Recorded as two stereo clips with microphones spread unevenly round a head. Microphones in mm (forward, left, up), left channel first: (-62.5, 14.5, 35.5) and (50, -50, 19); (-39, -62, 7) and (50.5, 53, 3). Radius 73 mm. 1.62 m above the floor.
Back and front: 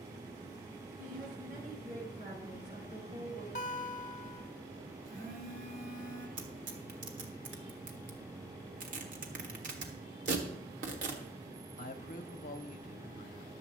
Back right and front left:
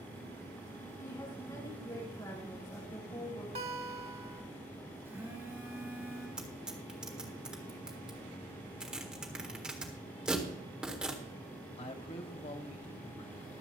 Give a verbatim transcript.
He has many great fragments of the whole book. I approve of all you do.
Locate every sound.
1.0 s a woman speaking: 65° right, 6 m
3.5 s a guitar: 105° left, 0.9 m
5.0 s a phone buzzing: 25° right, 4.5 m
6.4 s tearing paper: 30° right, 1.6 m
11.8 s a man speaking: straight behind, 1.0 m